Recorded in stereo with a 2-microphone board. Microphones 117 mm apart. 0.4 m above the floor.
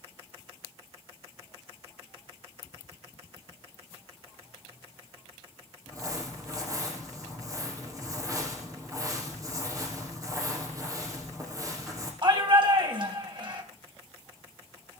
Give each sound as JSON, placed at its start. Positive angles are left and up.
{"t": 5.9, "sound": "crumpling", "side_deg": -30, "distance_m": 3.5}
{"t": 12.2, "sound": "a shout", "side_deg": -45, "distance_m": 3.0}